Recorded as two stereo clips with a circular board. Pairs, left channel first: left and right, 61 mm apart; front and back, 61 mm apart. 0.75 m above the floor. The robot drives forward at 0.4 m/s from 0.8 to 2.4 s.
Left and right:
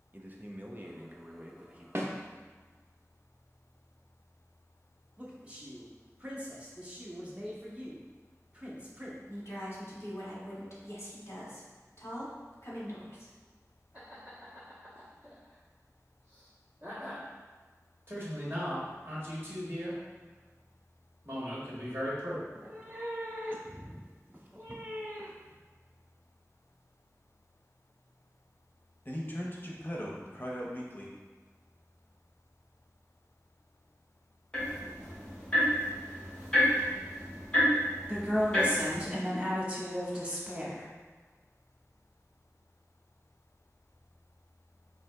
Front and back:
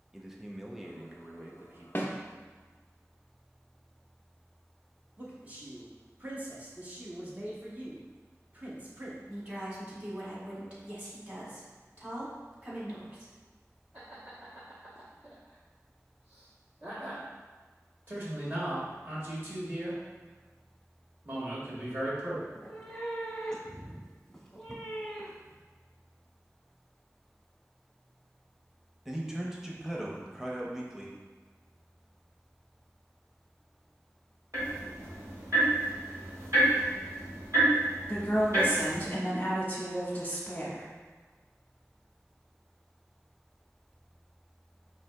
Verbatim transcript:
It is humiliating to relate that he... Look at the shoe. Princess, the shoe was made for you. Prince, Prince. He drives me to do what I wouldn't. Yes, he does. Tall, come indoors. Certainly not. Aren't you two dear? Mona can be very pert. Then he turned to Geppetto and cried out weakly, The girl listened in an attitude of despair.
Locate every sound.
0.1 s a man speaking: 95° right, 0.5 m; by 1.9 s 145° right, 0.7 m
1.9 s a snare drum: 50° right, 0.6 m; by 2.1 s 55° right, 0.5 m
5.2 s a man speaking: 140° right, 0.9 m
9.3 s a woman speaking: 125° left, 1.7 m
13.9 s laughter: 145° right, 1.0 m
18.1 s a man speaking: 135° right, 1.5 m
22.5 s a cat meowing: 75° right, 0.7 m
29.1 s a man speaking: 105° left, 0.6 m
34.5 s ticking: 160° left, 1.5 m
38.1 s a woman speaking: 45° right, 1.1 m